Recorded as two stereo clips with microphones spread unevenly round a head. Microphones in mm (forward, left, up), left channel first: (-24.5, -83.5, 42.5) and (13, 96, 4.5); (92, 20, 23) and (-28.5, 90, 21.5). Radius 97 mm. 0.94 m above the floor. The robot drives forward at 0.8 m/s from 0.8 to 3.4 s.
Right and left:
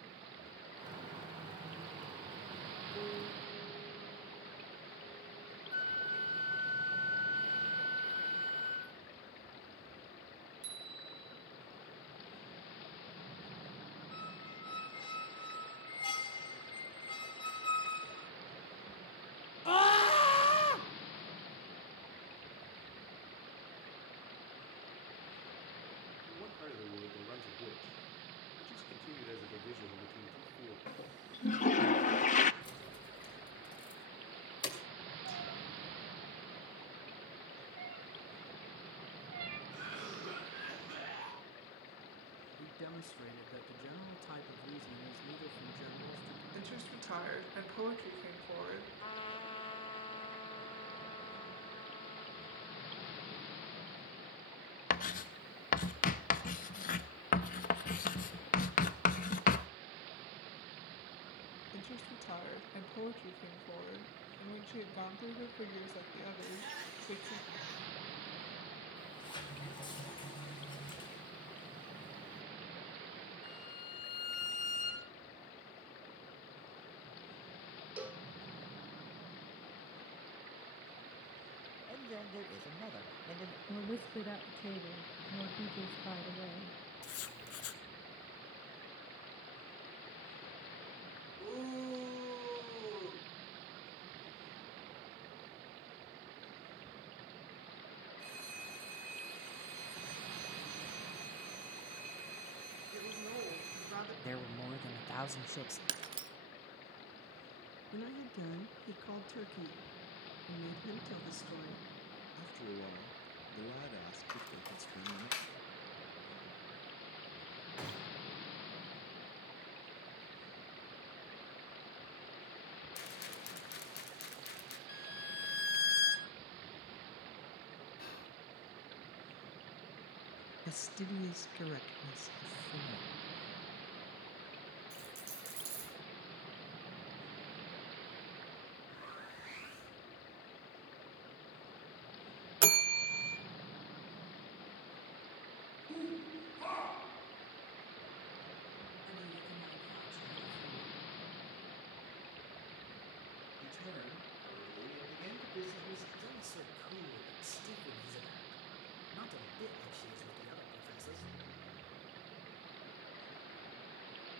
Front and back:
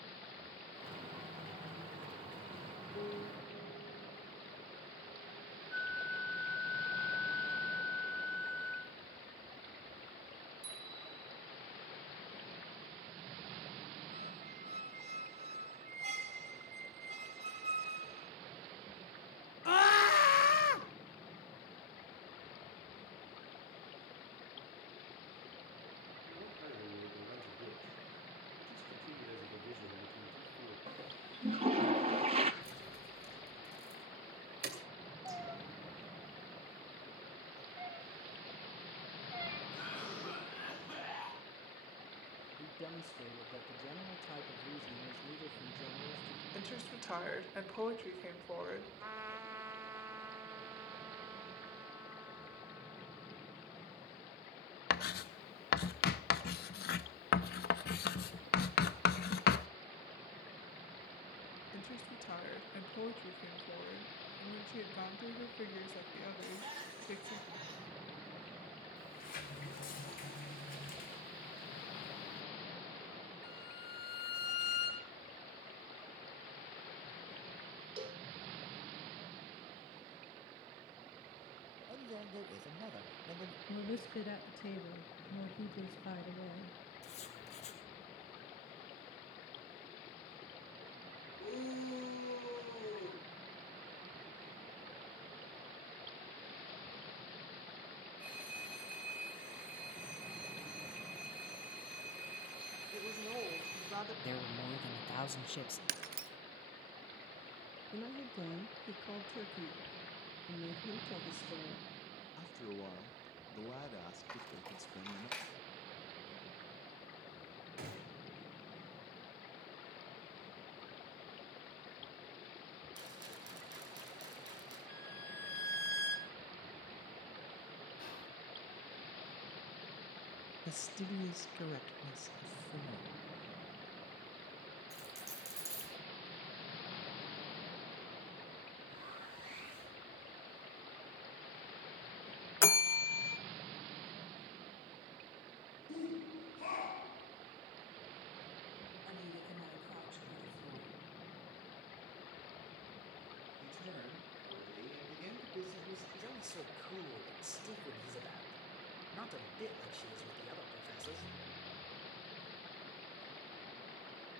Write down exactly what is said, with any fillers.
Demonstrated that the general type of reasoning is neither from generals to... Interest retired, and poetry came forward. Interest retired, and poetry came forward, and when she had gone through her figures like the others, fixing... Then there is another. And then more whispered at the table, more people filed away. Ooh. It was an old, rather... There were more than a thousand ships. When I had done, he called Turkey and made him tell the story. After a while, the lad asked if they could swim in it. Fastidious correctness of form. So cool and stupid he's about. Not a bit like she was with the other professors.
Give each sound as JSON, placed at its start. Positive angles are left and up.
{"t": 3.0, "sound": "a piano", "azimuth_deg": 0, "distance_m": 3.0}
{"t": 5.7, "sound": "a flute", "azimuth_deg": -115, "distance_m": 0.6}
{"t": 10.6, "sound": "a bicycle bell", "azimuth_deg": 135, "distance_m": 5.0}
{"t": 14.1, "sound": "a squeak", "azimuth_deg": -155, "distance_m": 0.6}
{"t": 19.6, "sound": "a scream", "azimuth_deg": -35, "distance_m": 1.4}
{"t": 26.3, "sound": "a man speaking", "azimuth_deg": 165, "distance_m": 3.0}
{"t": 30.9, "sound": "a toilet flushing", "azimuth_deg": -150, "distance_m": 0.5}
{"t": 32.6, "sound": "keys jangling", "azimuth_deg": -170, "distance_m": 2.5}
{"t": 35.2, "sound": "a cat meowing", "azimuth_deg": 85, "distance_m": 2.0}
{"t": 39.7, "sound": "a cough", "azimuth_deg": 50, "distance_m": 8.5}
{"t": 42.6, "sound": "a man speaking", "azimuth_deg": -100, "distance_m": 1.6}
{"t": 46.5, "sound": "a woman speaking", "azimuth_deg": 65, "distance_m": 3.5}
{"t": 49.0, "sound": "a trumpet", "azimuth_deg": -160, "distance_m": 0.6}
{"t": 54.9, "sound": "writing", "azimuth_deg": -50, "distance_m": 0.5}
{"t": 61.7, "sound": "a woman speaking", "azimuth_deg": -40, "distance_m": 1.5}
{"t": 66.4, "sound": "laughter", "azimuth_deg": 95, "distance_m": 8.5}
{"t": 69.0, "sound": "a sliding door", "azimuth_deg": -30, "distance_m": 2.0}
{"t": 73.4, "sound": "a violin", "azimuth_deg": -60, "distance_m": 2.0}
{"t": 78.0, "sound": "a cowbell", "azimuth_deg": 175, "distance_m": 0.6}
{"t": 81.9, "sound": "a man speaking", "azimuth_deg": 135, "distance_m": 0.8}
{"t": 83.7, "sound": "a woman speaking", "azimuth_deg": -20, "distance_m": 1.0}
{"t": 87.0, "sound": "writing", "azimuth_deg": -90, "distance_m": 0.6}
{"t": 91.4, "sound": "a shout", "azimuth_deg": -20, "distance_m": 4.5}
{"t": 98.2, "sound": "a phone ringing", "azimuth_deg": 70, "distance_m": 7.5}
{"t": 102.9, "sound": "a woman speaking", "azimuth_deg": 85, "distance_m": 3.0}
{"t": 104.2, "sound": "a man speaking", "azimuth_deg": -20, "distance_m": 0.5}
{"t": 105.9, "sound": "breaking glass", "azimuth_deg": 145, "distance_m": 0.8}
{"t": 107.9, "sound": "a woman speaking", "azimuth_deg": -105, "distance_m": 1.6}
{"t": 112.4, "sound": "a man speaking", "azimuth_deg": -85, "distance_m": 1.0}
{"t": 114.3, "sound": "a squeak", "azimuth_deg": -115, "distance_m": 1.9}
{"t": 117.8, "sound": "a gunshot", "azimuth_deg": 160, "distance_m": 2.5}
{"t": 123.0, "sound": "a rattle", "azimuth_deg": -140, "distance_m": 1.6}
{"t": 124.9, "sound": "a violin", "azimuth_deg": -110, "distance_m": 0.8}
{"t": 128.0, "sound": "whispering", "azimuth_deg": -55, "distance_m": 1.9}
{"t": 130.7, "sound": "a woman speaking", "azimuth_deg": -60, "distance_m": 1.0}
{"t": 134.9, "sound": "a dropped coin", "azimuth_deg": 85, "distance_m": 7.0}
{"t": 138.9, "sound": "a zipper", "azimuth_deg": 100, "distance_m": 7.0}
{"t": 142.6, "sound": "a bell", "azimuth_deg": 20, "distance_m": 0.6}
{"t": 145.9, "sound": "a shout", "azimuth_deg": -20, "distance_m": 1.9}
{"t": 149.1, "sound": "a woman speaking", "azimuth_deg": 100, "distance_m": 8.0}
{"t": 153.6, "sound": "a man speaking", "azimuth_deg": 125, "distance_m": 5.5}
{"t": 156.1, "sound": "a man speaking", "azimuth_deg": 65, "distance_m": 3.0}
{"t": 161.0, "sound": "a ringtone", "azimuth_deg": 70, "distance_m": 4.5}